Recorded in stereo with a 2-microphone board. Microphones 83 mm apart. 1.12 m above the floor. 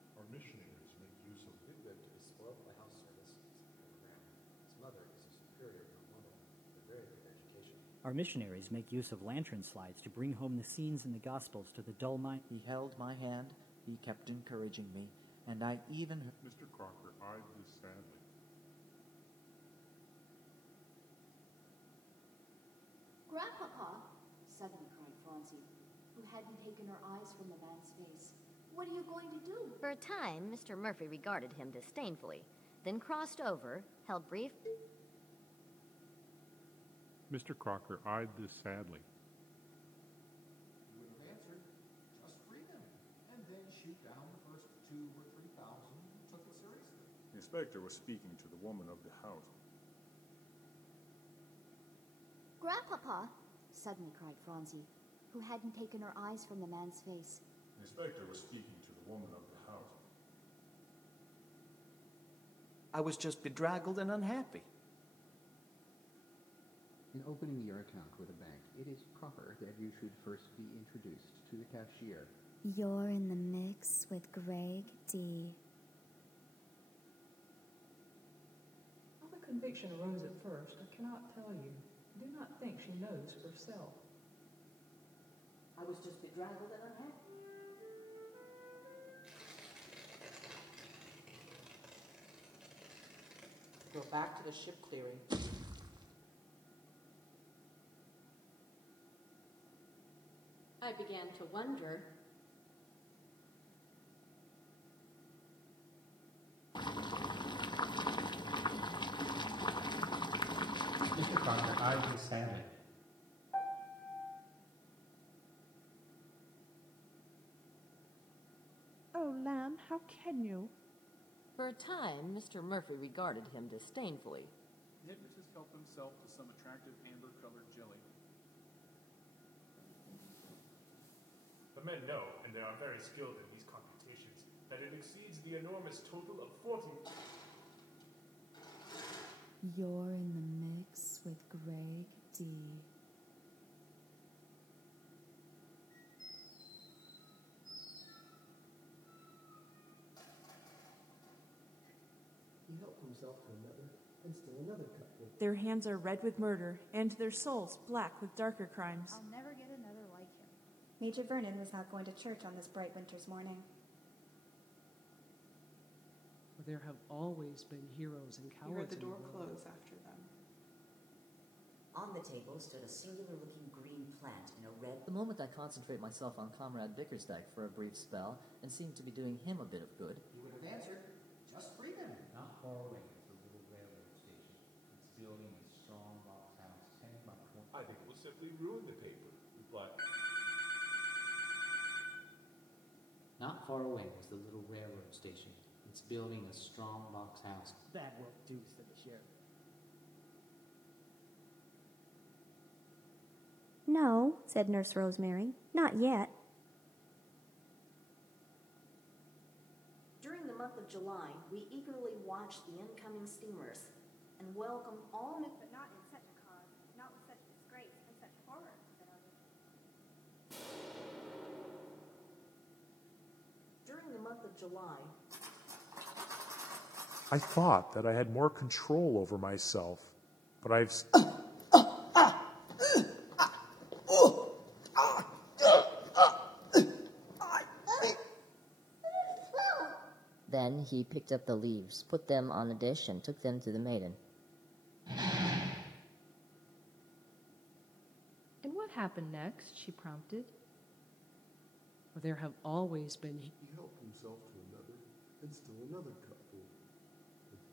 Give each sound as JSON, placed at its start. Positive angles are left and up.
{"t": 0.1, "sound": "a man speaking", "side_deg": 25, "distance_m": 5.0}
{"t": 1.7, "sound": "a man speaking", "side_deg": 75, "distance_m": 5.5}
{"t": 8.0, "sound": "a man speaking", "side_deg": -25, "distance_m": 0.6}
{"t": 12.5, "sound": "a man speaking", "side_deg": -70, "distance_m": 0.8}
{"t": 16.4, "sound": "a man speaking", "side_deg": 50, "distance_m": 2.0}
{"t": 23.3, "sound": "a woman speaking", "side_deg": -50, "distance_m": 3.5}
{"t": 29.8, "sound": "a woman speaking", "side_deg": 10, "distance_m": 0.6}
{"t": 34.6, "sound": "a cowbell", "side_deg": 45, "distance_m": 1.4}
{"t": 37.3, "sound": "a man speaking", "side_deg": -25, "distance_m": 0.5}
{"t": 40.9, "sound": "a man speaking", "side_deg": 70, "distance_m": 7.0}
{"t": 47.3, "sound": "a man speaking", "side_deg": 40, "distance_m": 1.2}
{"t": 52.6, "sound": "a woman speaking", "side_deg": -45, "distance_m": 0.9}
{"t": 57.8, "sound": "a man speaking", "side_deg": -85, "distance_m": 6.5}
{"t": 62.9, "sound": "a man speaking", "side_deg": 0, "distance_m": 1.4}
{"t": 67.1, "sound": "a man speaking", "side_deg": 55, "distance_m": 1.2}
{"t": 72.6, "sound": "a woman speaking", "side_deg": 35, "distance_m": 0.5}
{"t": 79.2, "sound": "a woman speaking", "side_deg": -40, "distance_m": 5.0}
{"t": 85.8, "sound": "a man speaking", "side_deg": 65, "distance_m": 3.5}
{"t": 87.2, "sound": "a flute", "side_deg": -75, "distance_m": 6.0}
{"t": 89.2, "sound": "tearing paper", "side_deg": -10, "distance_m": 5.5}
{"t": 93.9, "sound": "a woman speaking", "side_deg": -75, "distance_m": 3.0}
{"t": 95.3, "sound": "a pop", "side_deg": -65, "distance_m": 1.5}
{"t": 100.8, "sound": "a woman speaking", "side_deg": 70, "distance_m": 2.5}
{"t": 106.8, "sound": "boiling", "side_deg": 70, "distance_m": 0.7}
{"t": 111.2, "sound": "a man speaking", "side_deg": -75, "distance_m": 5.5}
{"t": 113.5, "sound": "a piano", "side_deg": 25, "distance_m": 6.5}
{"t": 119.1, "sound": "a woman speaking", "side_deg": -15, "distance_m": 0.5}
{"t": 121.6, "sound": "a woman speaking", "side_deg": 80, "distance_m": 0.7}
{"t": 125.0, "sound": "a man speaking", "side_deg": 45, "distance_m": 2.5}
{"t": 129.8, "sound": "footsteps", "side_deg": 30, "distance_m": 6.5}
{"t": 131.8, "sound": "a man speaking", "side_deg": -60, "distance_m": 3.5}
{"t": 137.1, "sound": "crushing", "side_deg": 65, "distance_m": 8.5}
{"t": 139.6, "sound": "a woman speaking", "side_deg": -45, "distance_m": 1.0}
{"t": 145.9, "sound": "a squeak", "side_deg": 55, "distance_m": 9.5}
{"t": 152.7, "sound": "a man speaking", "side_deg": -60, "distance_m": 3.0}
{"t": 155.4, "sound": "a woman speaking", "side_deg": -30, "distance_m": 1.1}
{"t": 159.1, "sound": "a woman speaking", "side_deg": 35, "distance_m": 1.5}
{"t": 161.0, "sound": "a woman speaking", "side_deg": -70, "distance_m": 2.0}
{"t": 166.6, "sound": "a woman speaking", "side_deg": 5, "distance_m": 0.8}
{"t": 168.7, "sound": "a woman speaking", "side_deg": 0, "distance_m": 3.5}
{"t": 171.9, "sound": "a man speaking", "side_deg": -40, "distance_m": 3.5}
{"t": 175.1, "sound": "a man speaking", "side_deg": -65, "distance_m": 1.3}
{"t": 180.3, "sound": "a man speaking", "side_deg": -75, "distance_m": 8.5}
{"t": 182.3, "sound": "a man speaking", "side_deg": -35, "distance_m": 5.5}
{"t": 187.7, "sound": "a man speaking", "side_deg": -85, "distance_m": 4.0}
{"t": 190.0, "sound": "a phone ringing", "side_deg": 55, "distance_m": 3.5}
{"t": 193.4, "sound": "a man speaking", "side_deg": 80, "distance_m": 3.0}
{"t": 197.9, "sound": "a man speaking", "side_deg": -65, "distance_m": 1.4}
{"t": 203.9, "sound": "a woman speaking", "side_deg": -30, "distance_m": 0.6}
{"t": 210.2, "sound": "a woman speaking", "side_deg": 5, "distance_m": 4.0}
{"t": 215.6, "sound": "a woman speaking", "side_deg": 30, "distance_m": 3.5}
{"t": 220.5, "sound": "an explosion", "side_deg": 0, "distance_m": 3.0}
{"t": 223.9, "sound": "a woman speaking", "side_deg": 45, "distance_m": 3.0}
{"t": 225.3, "sound": "cutlery clinking", "side_deg": -40, "distance_m": 5.5}
{"t": 227.3, "sound": "a man speaking", "side_deg": 45, "distance_m": 0.6}
{"t": 231.1, "sound": "a shout", "side_deg": 50, "distance_m": 1.0}
{"t": 237.9, "sound": "a child speaking", "side_deg": -60, "distance_m": 3.5}
{"t": 240.5, "sound": "a man speaking", "side_deg": -55, "distance_m": 0.5}
{"t": 245.1, "sound": "a door slam", "side_deg": -60, "distance_m": 5.0}
{"t": 248.6, "sound": "a woman speaking", "side_deg": -20, "distance_m": 1.2}
{"t": 252.2, "sound": "a woman speaking", "side_deg": 5, "distance_m": 0.6}
{"t": 253.6, "sound": "a man speaking", "side_deg": -40, "distance_m": 3.0}